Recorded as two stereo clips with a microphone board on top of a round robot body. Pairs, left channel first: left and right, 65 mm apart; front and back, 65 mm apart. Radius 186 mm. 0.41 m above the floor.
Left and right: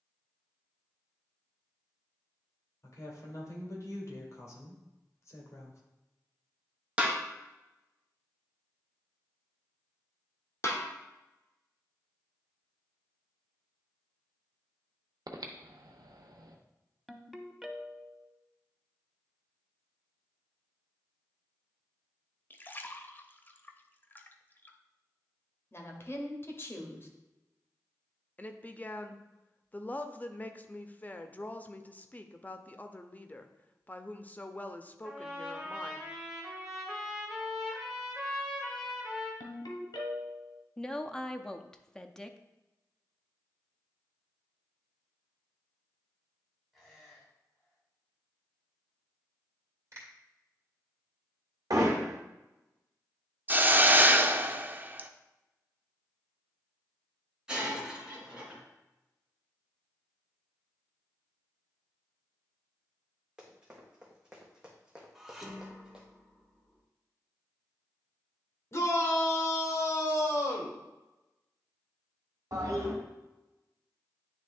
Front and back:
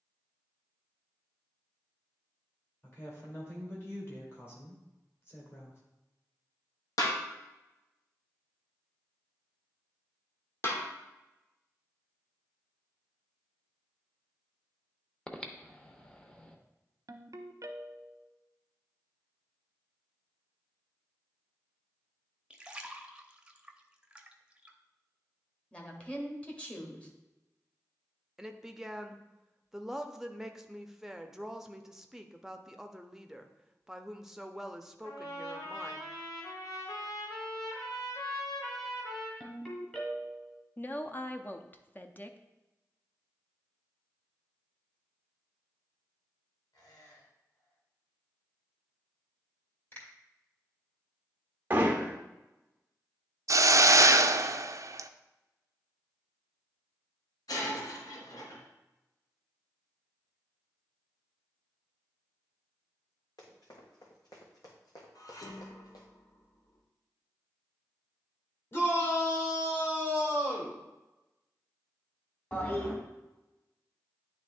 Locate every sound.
2.8 s a woman speaking: 50° left, 2 m
7.0 s a snare drum: 20° right, 1.3 m
10.6 s a snare drum: 50° left, 1.4 m
15.3 s breathing: 75° right, 0.8 m
17.1 s a ringtone: straight behind, 0.8 m
22.5 s a splash: 120° left, 0.9 m
25.7 s a woman speaking: 60° left, 1.6 m
28.4 s a woman speaking: 105° left, 0.8 m
35.0 s a trumpet: 5° right, 2 m
39.4 s a ringtone: 75° left, 1.3 m
40.8 s a woman speaking: 15° left, 0.8 m
46.7 s a squeak: 5° left, 3 m
49.9 s a finger snap: 50° right, 2.5 m
51.7 s hammering: 115° right, 1.0 m
53.5 s a hiss: 150° right, 0.5 m
57.5 s breaking glass: 15° right, 2 m
63.4 s running footsteps: 15° right, 2.5 m
65.2 s dishes clattering: 5° right, 1.2 m
68.7 s a shout: 45° left, 2 m
72.5 s a toilet flushing: 65° right, 2 m